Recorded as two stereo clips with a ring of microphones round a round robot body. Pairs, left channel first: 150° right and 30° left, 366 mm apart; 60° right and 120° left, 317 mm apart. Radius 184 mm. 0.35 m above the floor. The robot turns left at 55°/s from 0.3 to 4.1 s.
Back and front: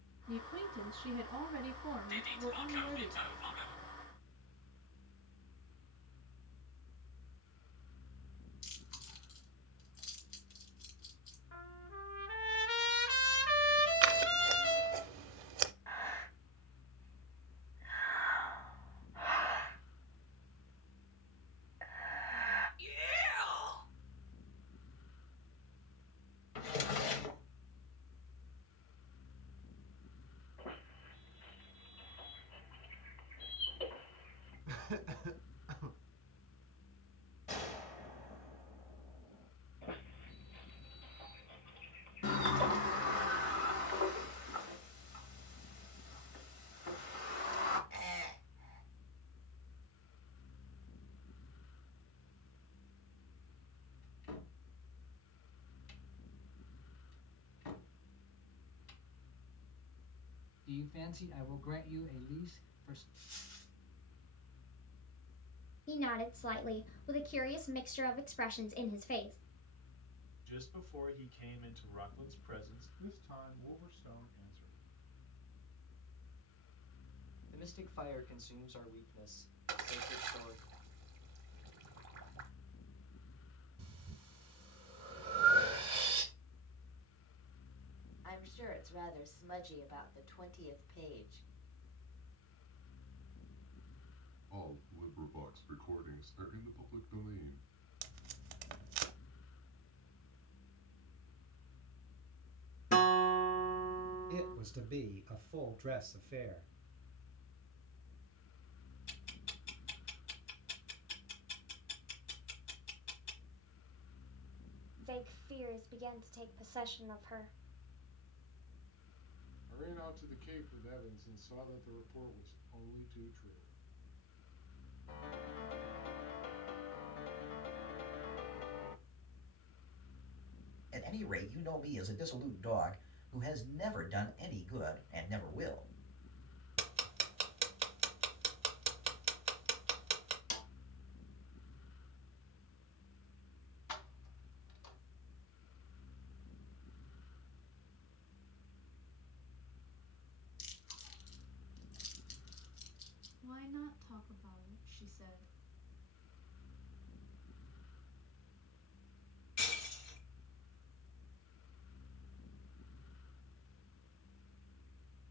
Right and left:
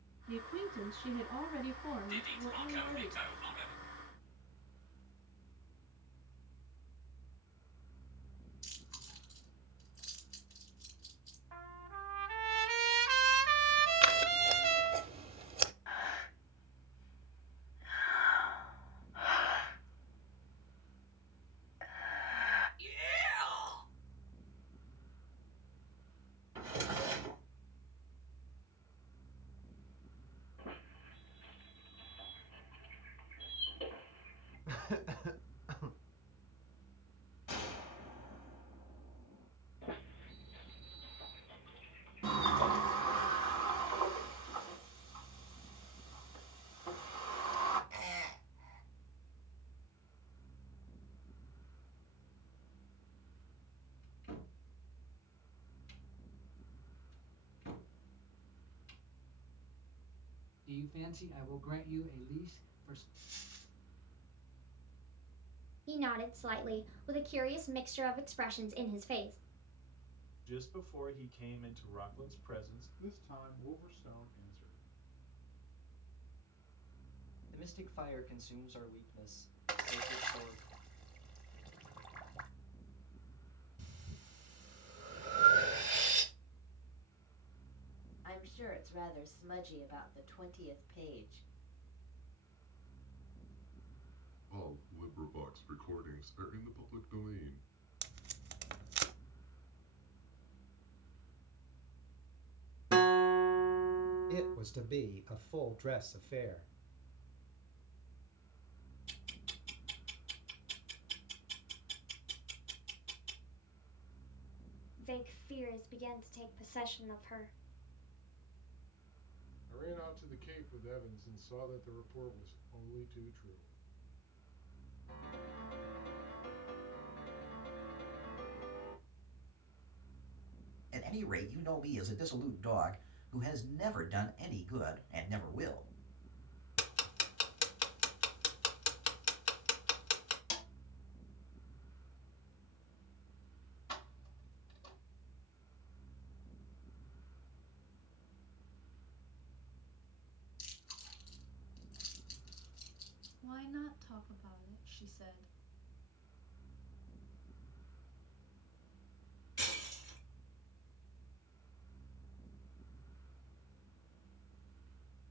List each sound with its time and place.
0.3 s a woman speaking: 95° left, 3 m; by 3.1 s 60° right, 3 m
2.1 s whispering: 90° right, 1.5 m; by 3.8 s 175° left, 1.5 m
8.6 s chewing: 140° right, 2 m
11.5 s a trumpet: 150° left, 1.4 m
14.0 s scissors: 45° left, 0.5 m
15.9 s breathing: 65° right, 0.6 m
22.8 s a shout: 150° right, 2.5 m
26.6 s a drawer: 160° right, 1.0 m
30.6 s a squeak: 135° right, 1.9 m
34.7 s laughter: 40° left, 1.0 m
37.5 s a gunshot: 80° right, 0.8 m
39.8 s a squeak: 105° right, 2 m
42.2 s a sliding door: 165° right, 1.3 m
47.9 s a squeak: 150° left, 1.3 m
54.0 s a cupboard door: 125° right, 1.4 m
60.7 s a man speaking: 165° right, 2 m
63.1 s a dropped coin: 135° right, 3 m
65.9 s a woman speaking: 165° left, 0.9 m
70.5 s a man speaking: 140° right, 2.5 m
73.0 s a man speaking: 105° right, 3 m
77.5 s a man speaking: 125° right, 1.7 m
79.7 s a splash: 25° left, 0.9 m
83.8 s breathing: 90° left, 1.1 m
88.2 s a woman speaking: 130° right, 2.5 m
94.5 s a man speaking: 135° left, 1.7 m
98.0 s tape being pulled: 60° left, 0.6 m
102.9 s a guitar: 175° left, 0.9 m
104.3 s a man speaking: 65° left, 1.3 m
109.1 s ticking: 165° right, 1.4 m
115.0 s a woman speaking: 35° right, 0.8 m
119.7 s a man speaking: 135° right, 3 m
125.1 s a piano: 125° right, 0.6 m
130.9 s a man speaking: 155° left, 2 m
136.8 s ticking: 40° right, 0.6 m
140.5 s a snare drum: 80° right, 0.6 m
143.9 s keys jangling: 135° right, 1.2 m
150.6 s chewing: 95° right, 1.3 m
153.4 s a woman speaking: 130° left, 1.8 m
159.6 s breaking glass: 140° right, 1.8 m